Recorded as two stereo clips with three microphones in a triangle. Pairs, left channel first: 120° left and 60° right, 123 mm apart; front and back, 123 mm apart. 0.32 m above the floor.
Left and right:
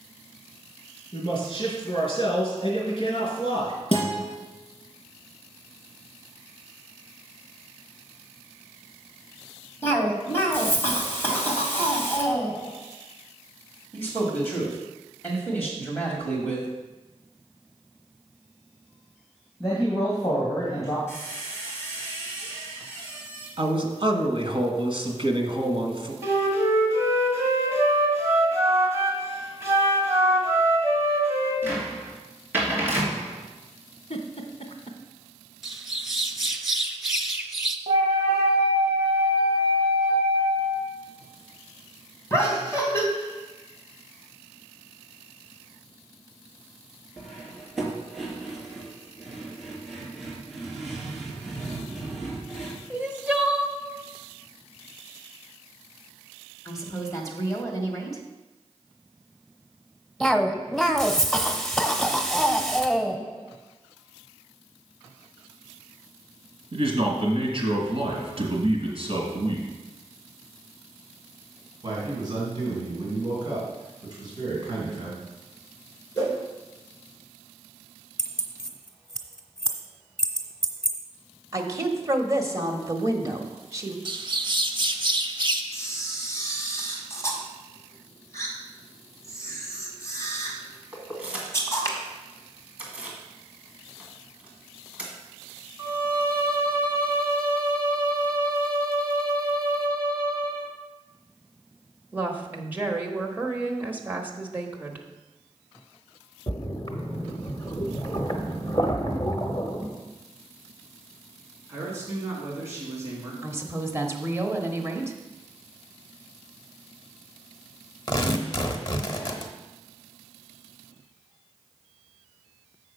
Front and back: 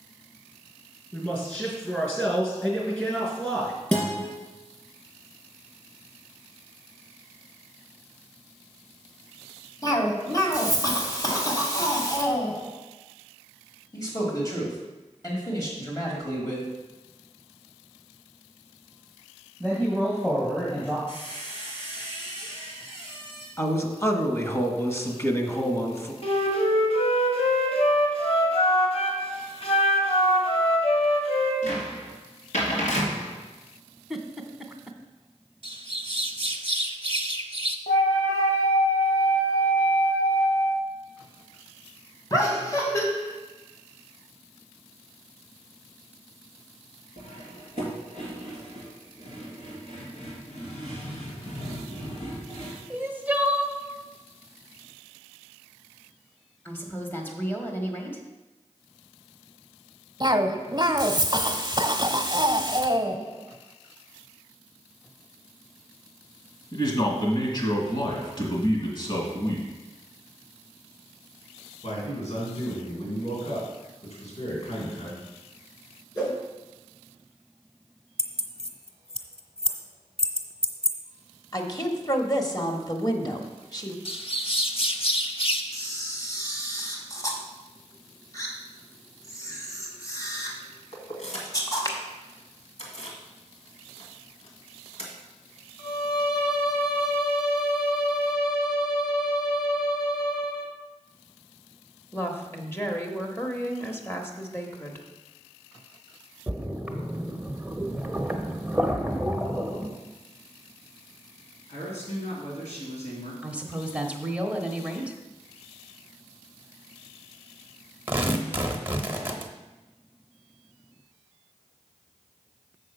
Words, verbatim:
We must shift for ourselves, and yet we cannot fly. No, no. He spoke the truth, and finished dramatically with... Then he rolled forward and dropped. I was utterly hopeless of getting home on foot. I suppose that's real at any rate? No, no. It is not the nature of life to believe itself weak. Why, he was undoing you when you woke up, which was very kind of him. I can't throw this out of the window. She... Luff and Jerry were hurrying as fast as they could. Iris knew not whether she was a murderer. I suppose that's real at any rate?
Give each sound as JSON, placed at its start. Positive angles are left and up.
{"t": 1.1, "sound": "a man speaking", "azimuth_deg": 75, "distance_m": 4.0}
{"t": 3.9, "sound": "a guitar", "azimuth_deg": 75, "distance_m": 3.5}
{"t": 9.8, "sound": "a cough", "azimuth_deg": 50, "distance_m": 2.0}
{"t": 13.9, "sound": "a man speaking", "azimuth_deg": 50, "distance_m": 1.7}
{"t": 19.6, "sound": "a man speaking", "azimuth_deg": 70, "distance_m": 2.5}
{"t": 21.1, "sound": "a squeak", "azimuth_deg": 50, "distance_m": 3.0}
{"t": 23.6, "sound": "a man speaking", "azimuth_deg": -55, "distance_m": 1.4}
{"t": 26.2, "sound": "a flute", "azimuth_deg": 0, "distance_m": 1.7}
{"t": 31.6, "sound": "a cupboard door", "azimuth_deg": 10, "distance_m": 3.0}
{"t": 34.1, "sound": "a giggle", "azimuth_deg": 95, "distance_m": 0.8}
{"t": 35.6, "sound": "a bird", "azimuth_deg": -145, "distance_m": 0.7}
{"t": 37.9, "sound": "a flute", "azimuth_deg": -20, "distance_m": 3.0}
{"t": 42.3, "sound": "laughter", "azimuth_deg": 55, "distance_m": 2.0}
{"t": 47.2, "sound": "cutlery clinking", "azimuth_deg": 30, "distance_m": 2.5}
{"t": 52.9, "sound": "crying", "azimuth_deg": -125, "distance_m": 1.2}
{"t": 56.6, "sound": "a woman speaking", "azimuth_deg": 70, "distance_m": 1.6}
{"t": 60.2, "sound": "a cough", "azimuth_deg": -155, "distance_m": 1.0}
{"t": 66.7, "sound": "a man speaking", "azimuth_deg": -35, "distance_m": 2.5}
{"t": 71.8, "sound": "a man speaking", "azimuth_deg": -10, "distance_m": 3.0}
{"t": 76.2, "sound": "a whoosh", "azimuth_deg": 60, "distance_m": 4.5}
{"t": 78.2, "sound": "keys jangling", "azimuth_deg": -160, "distance_m": 0.9}
{"t": 81.5, "sound": "a woman speaking", "azimuth_deg": -20, "distance_m": 1.1}
{"t": 84.0, "sound": "a bird", "azimuth_deg": -25, "distance_m": 0.6}
{"t": 85.7, "sound": "a camera shutter", "azimuth_deg": 60, "distance_m": 1.5}
{"t": 90.9, "sound": "keys jangling", "azimuth_deg": 20, "distance_m": 2.0}
{"t": 95.8, "sound": "a violin", "azimuth_deg": -20, "distance_m": 1.1}
{"t": 102.1, "sound": "a woman speaking", "azimuth_deg": -15, "distance_m": 1.0}
{"t": 106.5, "sound": "a splash", "azimuth_deg": 100, "distance_m": 0.8}
{"t": 111.7, "sound": "a man speaking", "azimuth_deg": 10, "distance_m": 3.0}
{"t": 113.4, "sound": "a woman speaking", "azimuth_deg": -110, "distance_m": 1.0}
{"t": 118.1, "sound": "tearing paper", "azimuth_deg": 120, "distance_m": 0.9}